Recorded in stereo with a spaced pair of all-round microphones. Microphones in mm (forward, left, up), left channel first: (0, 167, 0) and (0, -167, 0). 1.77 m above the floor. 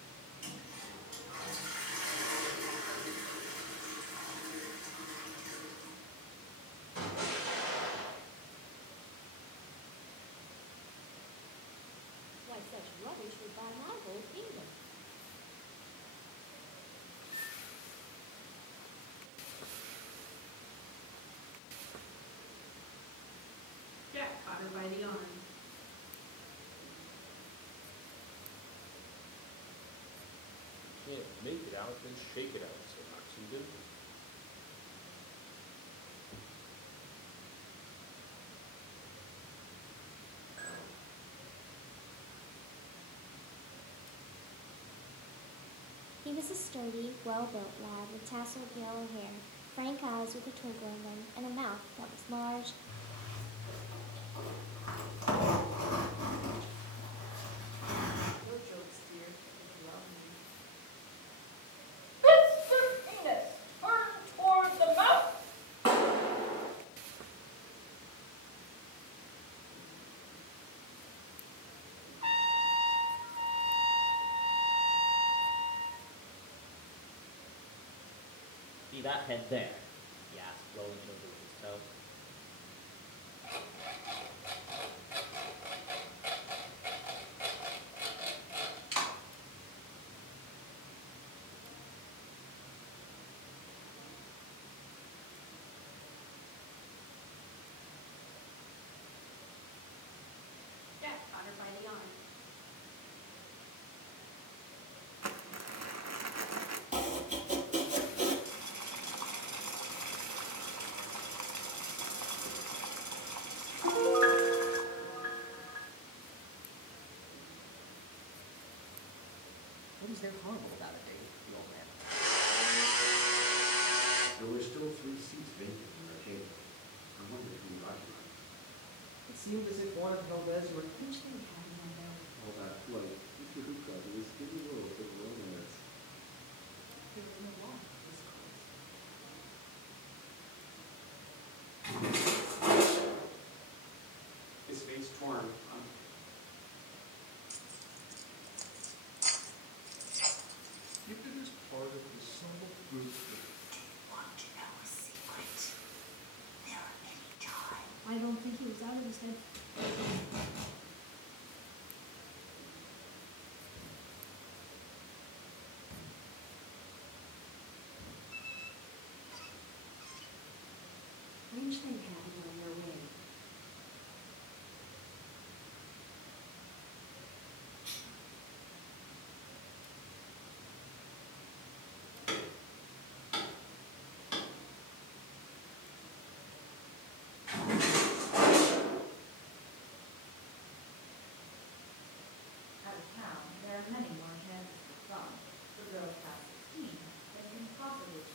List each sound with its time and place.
0.4 s a toilet flushing: 75° right (ahead or behind), 3.5 m
7.0 s an explosion: 45° right (ahead or behind), 4 m
12.5 s a woman speaking: 15° right (ahead or behind), 0.9 m
17.2 s a microwave: 55° right (ahead or behind), 1.6 m
24.1 s a woman speaking: 55° right (ahead or behind), 4.5 m
30.8 s a man speaking: 10° left (ahead or behind), 0.7 m
36.3 s a thud: 25° right (ahead or behind), 1.4 m
40.6 s a clink: 30° right (ahead or behind), 1.3 m
46.2 s a woman speaking: 15° right (ahead or behind), 0.7 m
52.9 s a zipper: 55° right (ahead or behind), 3 m
58.4 s a woman speaking: 75° right (ahead or behind), 4 m
62.2 s a shout: 60° right (ahead or behind), 1.8 m
65.8 s a clap: 50° right (ahead or behind), 2.5 m
72.2 s a trumpet: 20° right (ahead or behind), 0.7 m
78.9 s a man speaking: 5° right (ahead or behind), 0.8 m
83.4 s an alarm clock: 5° right (ahead or behind), 1.4 m
88.9 s a clap: 75° right (ahead or behind), 1.9 m
101.0 s a woman speaking: 65° right (ahead or behind), 3 m
105.2 s crumpling: 50° right (ahead or behind), 0.5 m
106.9 s chopping: 20° right (ahead or behind), 1.2 m
108.5 s boiling: 55° right (ahead or behind), 0.7 m
113.8 s a piano: 45° right (ahead or behind), 0.9 m
120.0 s a man speaking: 80° right, 1.0 m
122.0 s a blender: 70° right (ahead or behind), 1.6 m
124.4 s a man speaking: 60° right (ahead or behind), 4 m
129.3 s a man speaking: 60° right (ahead or behind), 1.1 m
130.9 s a woman speaking: 65° right (ahead or behind), 2 m
132.3 s a man speaking: 75° right (ahead or behind), 2.5 m
137.1 s a woman speaking: 60° right (ahead or behind), 2.5 m
141.8 s a splash: 15° right (ahead or behind), 1.7 m
144.7 s a man speaking: 60° right (ahead or behind), 4 m
147.5 s tearing paper: 20° right (ahead or behind), 0.5 m
151.1 s a man speaking: 50° right (ahead or behind), 2.5 m
153.7 s whispering: 60° right (ahead or behind), 1.0 m
158.1 s a woman speaking: 60° right (ahead or behind), 0.9 m
159.5 s tape being pulled: 50° right (ahead or behind), 3.5 m
163.8 s a thud: 45° right (ahead or behind), 2 m
168.3 s a squeak: 45° right (ahead or behind), 1.3 m
171.5 s a woman speaking: 65° right (ahead or behind), 3.5 m
177.8 s a cough: 65° right (ahead or behind), 2.5 m
182.3 s hammering: 60° right (ahead or behind), 3.5 m
187.5 s a splash: 70° right (ahead or behind), 4.5 m
192.8 s a woman speaking: 60° right (ahead or behind), 4 m